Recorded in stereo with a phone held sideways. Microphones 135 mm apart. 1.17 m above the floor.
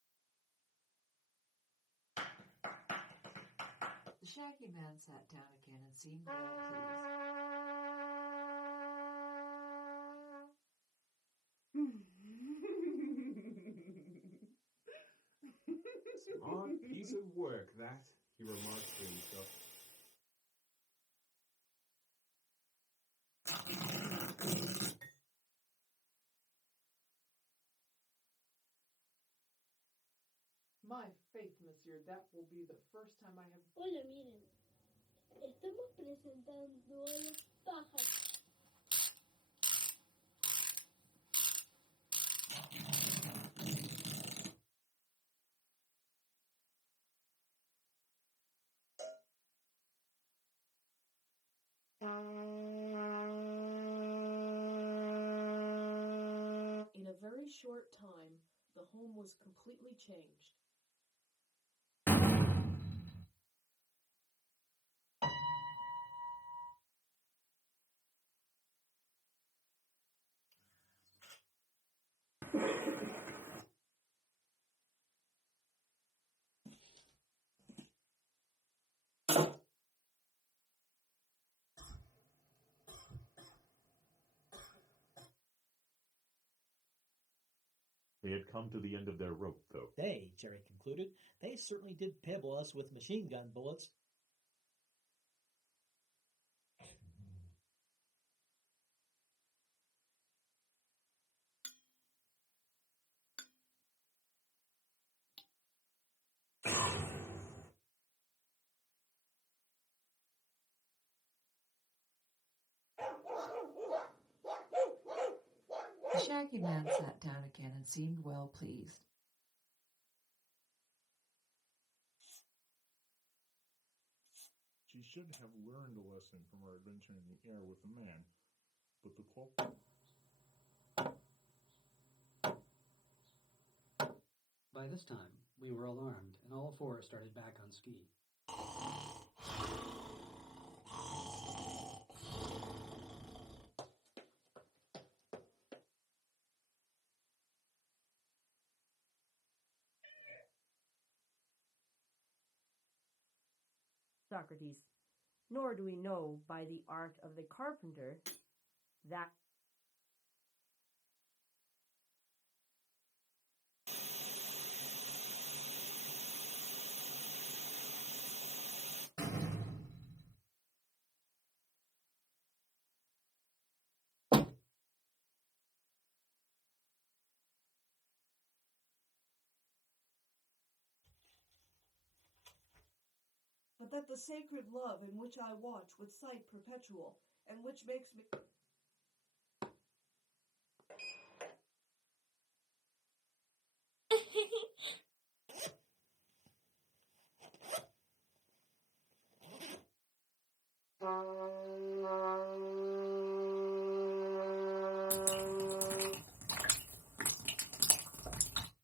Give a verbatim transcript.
The Shaggy Man sat down again and seemed well pleased. Smart piece of work, that, he remarked to himself. My faith, monsieur, that will be the first time I have... Hola, miren. Estamos presentando a los pájaros. In a very short time, the home was completely changed. They had come to the end of their rope, though. They, Jerry concluded, they certainly did pebble us with machine gun bullets. The Shaggy Man sat down again and seemed well pleased. She should have learned a lesson from our adventure in the air with the man, but the culprit... By this time, we were alarmed, and all four started back on ski. Socrates, nor do we know by the art of the carpenter that But that the sacred love in which I watch with sight perpetual, and which makes me...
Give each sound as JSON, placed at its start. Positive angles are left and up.
{"t": 2.2, "sound": "a clap", "side_deg": 75, "distance_m": 2.5}
{"t": 4.2, "sound": "a woman speaking", "side_deg": 30, "distance_m": 4.0}
{"t": 6.3, "sound": "a trumpet", "side_deg": 30, "distance_m": 4.5}
{"t": 11.7, "sound": "laughter", "side_deg": 85, "distance_m": 0.9}
{"t": 16.2, "sound": "a man speaking", "side_deg": 25, "distance_m": 3.0}
{"t": 18.4, "sound": "frying", "side_deg": 70, "distance_m": 1.6}
{"t": 23.4, "sound": "tearing paper", "side_deg": 20, "distance_m": 2.0}
{"t": 25.0, "sound": "cutlery clinking", "side_deg": 30, "distance_m": 3.0}
{"t": 30.8, "sound": "a woman speaking", "side_deg": 5, "distance_m": 2.0}
{"t": 33.8, "sound": "a child speaking", "side_deg": 45, "distance_m": 2.5}
{"t": 37.1, "sound": "a rattle", "side_deg": -40, "distance_m": 0.8}
{"t": 42.5, "sound": "tearing paper", "side_deg": -55, "distance_m": 1.8}
{"t": 49.0, "sound": "a cowbell", "side_deg": -25, "distance_m": 1.4}
{"t": 52.0, "sound": "a trumpet", "side_deg": 70, "distance_m": 0.9}
{"t": 56.9, "sound": "a woman speaking", "side_deg": 45, "distance_m": 1.9}
{"t": 62.1, "sound": "a door slam", "side_deg": 15, "distance_m": 1.0}
{"t": 65.2, "sound": "a piano", "side_deg": -50, "distance_m": 1.2}
{"t": 70.5, "sound": "a camera shutter", "side_deg": 20, "distance_m": 2.5}
{"t": 72.4, "sound": "a cough", "side_deg": -15, "distance_m": 0.7}
{"t": 76.7, "sound": "footsteps", "side_deg": -45, "distance_m": 2.5}
{"t": 79.3, "sound": "a door slam", "side_deg": -45, "distance_m": 0.9}
{"t": 81.8, "sound": "a cough", "side_deg": 30, "distance_m": 4.0}
{"t": 88.2, "sound": "a man speaking", "side_deg": -30, "distance_m": 0.6}
{"t": 90.0, "sound": "a man speaking", "side_deg": -65, "distance_m": 0.7}
{"t": 96.8, "sound": "breathing", "side_deg": 65, "distance_m": 4.0}
{"t": 101.6, "sound": "a bell", "side_deg": 10, "distance_m": 1.1}
{"t": 106.6, "sound": "an explosion", "side_deg": 20, "distance_m": 1.4}
{"t": 113.0, "sound": "a dog barking", "side_deg": -5, "distance_m": 0.7}
{"t": 116.1, "sound": "a woman speaking", "side_deg": -30, "distance_m": 1.4}
{"t": 122.2, "sound": "tearing paper", "side_deg": 50, "distance_m": 1.6}
{"t": 124.9, "sound": "a man speaking", "side_deg": -50, "distance_m": 0.7}
{"t": 129.6, "sound": "hammering", "side_deg": -40, "distance_m": 0.6}
{"t": 134.7, "sound": "a man speaking", "side_deg": 35, "distance_m": 1.3}
{"t": 138.5, "sound": "snoring", "side_deg": -5, "distance_m": 1.6}
{"t": 143.8, "sound": "running footsteps", "side_deg": 45, "distance_m": 1.7}
{"t": 150.0, "sound": "a cat meowing", "side_deg": 50, "distance_m": 1.4}
{"t": 154.3, "sound": "a man speaking", "side_deg": 15, "distance_m": 0.5}
{"t": 158.3, "sound": "breaking glass", "side_deg": 50, "distance_m": 1.6}
{"t": 163.9, "sound": "a hiss", "side_deg": -50, "distance_m": 0.7}
{"t": 169.2, "sound": "a door slam", "side_deg": 30, "distance_m": 4.0}
{"t": 174.3, "sound": "a door slam", "side_deg": -40, "distance_m": 0.8}
{"t": 181.0, "sound": "sawing", "side_deg": 55, "distance_m": 3.5}
{"t": 183.8, "sound": "a woman speaking", "side_deg": 50, "distance_m": 2.0}
{"t": 188.3, "sound": "chopping", "side_deg": -35, "distance_m": 0.6}
{"t": 190.9, "sound": "a sliding door", "side_deg": 5, "distance_m": 1.7}
{"t": 194.1, "sound": "a giggle", "side_deg": -35, "distance_m": 0.5}
{"t": 195.5, "sound": "a zipper", "side_deg": -65, "distance_m": 0.6}
{"t": 201.0, "sound": "a trumpet", "side_deg": 25, "distance_m": 2.0}
{"t": 205.1, "sound": "dripping", "side_deg": -15, "distance_m": 1.9}